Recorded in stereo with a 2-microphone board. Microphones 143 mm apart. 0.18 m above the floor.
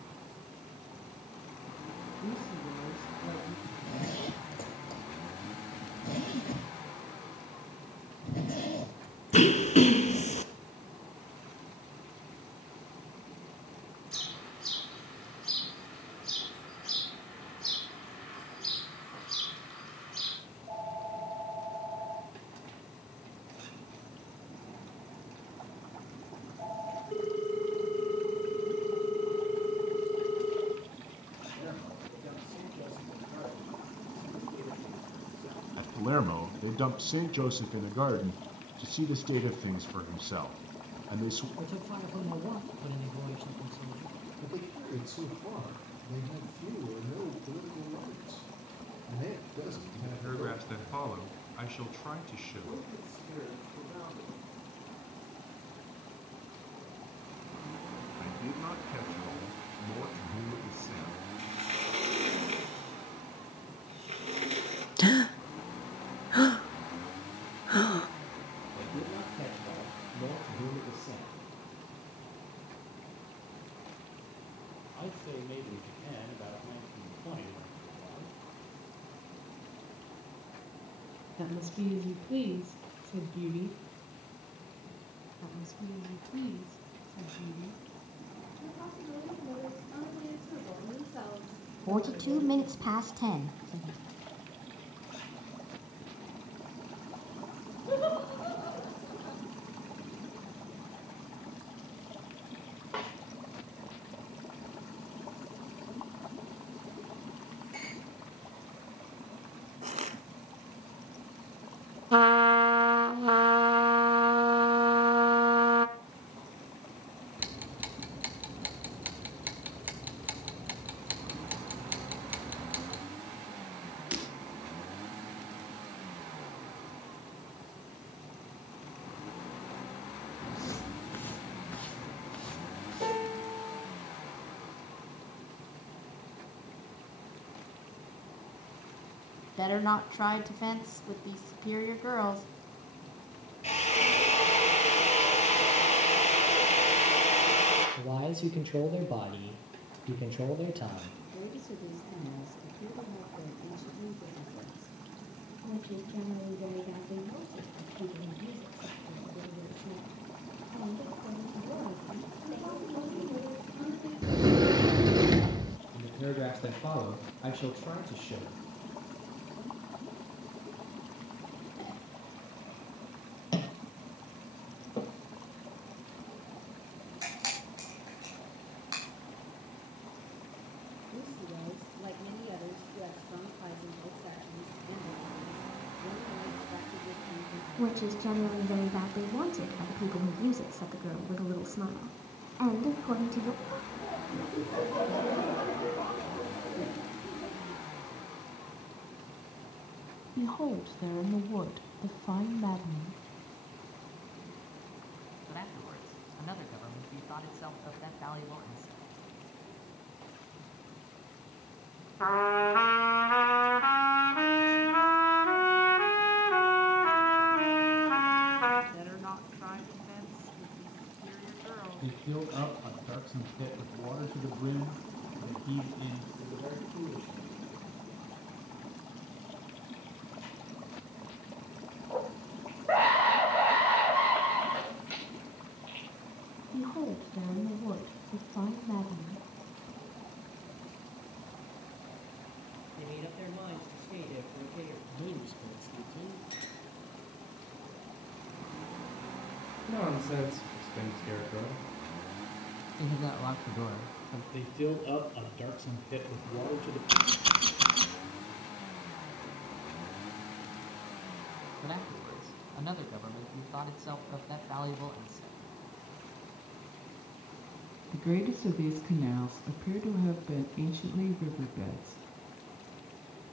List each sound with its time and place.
2.2 s a woman speaking: 35° left (ahead or behind), 1.5 m
3.6 s a zipper: 85° left, 3 m
9.3 s throat clearing: 55° left (ahead or behind), 0.9 m
14.1 s a bird: centre (ahead or behind), 7.5 m
20.5 s a phone ringing: 40° right (ahead or behind), 7.5 m
27.1 s a ringtone: 45° left (ahead or behind), 2.5 m
31.3 s a man speaking: 60° right (ahead or behind), 6.5 m
35.8 s a man speaking: 35° right (ahead or behind), 1.2 m
41.6 s a man speaking: 45° right (ahead or behind), 1.8 m
44.4 s a man speaking: 35° right (ahead or behind), 5.5 m
49.9 s a man speaking: 5° left (ahead or behind), 1.7 m
52.5 s a man speaking: 20° right (ahead or behind), 8.5 m
58.2 s a man speaking: 15° right (ahead or behind), 1.3 m
61.4 s a sliding door: 50° right (ahead or behind), 1.7 m
65.0 s a gasp: 30° left (ahead or behind), 0.6 m
68.7 s a man speaking: 35° left (ahead or behind), 3.5 m
75.0 s a man speaking: 15° left (ahead or behind), 5 m
81.4 s a woman speaking: 45° right (ahead or behind), 4.5 m
85.4 s a woman speaking: 25° left (ahead or behind), 1.6 m
88.6 s a woman speaking: 5° right (ahead or behind), 7.5 m
91.9 s a woman speaking: 30° right (ahead or behind), 1.4 m
97.9 s laughter: 30° left (ahead or behind), 3 m
102.9 s a snare drum: 5° right (ahead or behind), 9.5 m
107.7 s a clink: 65° right (ahead or behind), 8.5 m
109.8 s crushing: 50° right (ahead or behind), 0.9 m
112.1 s a trumpet: 35° right (ahead or behind), 0.7 m
117.4 s ticking: 15° right (ahead or behind), 1.1 m
124.1 s breaking glass: 10° right (ahead or behind), 2.5 m
130.4 s footsteps: 30° left (ahead or behind), 0.8 m; by 133.4 s 5° left (ahead or behind), 4 m
133.0 s a piano: 80° right, 5.5 m
139.6 s a woman speaking: 30° left (ahead or behind), 1.5 m
143.6 s a drill: 50° left (ahead or behind), 3.5 m
148.0 s a man speaking: 35° right (ahead or behind), 3.5 m
151.2 s a woman speaking: 25° left (ahead or behind), 3.5 m
155.6 s a woman speaking: 70° right (ahead or behind), 5.5 m
162.4 s a woman speaking: 45° right (ahead or behind), 6.5 m
164.2 s a sliding door: 30° right (ahead or behind), 0.5 m
165.9 s a man speaking: 25° left (ahead or behind), 3.5 m
171.8 s a clink: 25° left (ahead or behind), 2.5 m
177.2 s a camera shutter: 25° right (ahead or behind), 7.5 m
181.1 s a woman speaking: 35° right (ahead or behind), 3.5 m
187.8 s a woman speaking: 20° right (ahead or behind), 1.7 m
193.6 s laughter: 20° left (ahead or behind), 5 m
200.4 s a woman speaking: 30° left (ahead or behind), 1.1 m
205.5 s a man speaking: 15° left (ahead or behind), 1.6 m
212.2 s a trumpet: 15° left (ahead or behind), 2 m
218.9 s a woman speaking: 15° right (ahead or behind), 1.6 m
222.0 s a man speaking: 35° right (ahead or behind), 1.7 m
226.4 s a man speaking: 60° right (ahead or behind), 5 m
232.1 s a scream: 15° right (ahead or behind), 8.5 m
236.7 s a woman speaking: 15° left (ahead or behind), 1.9 m
243.0 s a man speaking: 65° right (ahead or behind), 4 m
245.1 s a man speaking: 40° left (ahead or behind), 2 m
246.5 s a clink: 35° left (ahead or behind), 3 m
249.9 s a man speaking: 5° right (ahead or behind), 4.5 m
253.0 s a man speaking: 30° left (ahead or behind), 1.2 m
254.5 s a man speaking: 65° left (ahead or behind), 3.5 m
257.1 s a camera shutter: 40° right (ahead or behind), 0.8 m
261.8 s a man speaking: 30° right (ahead or behind), 1.8 m
268.1 s a woman speaking: 10° right (ahead or behind), 1.6 m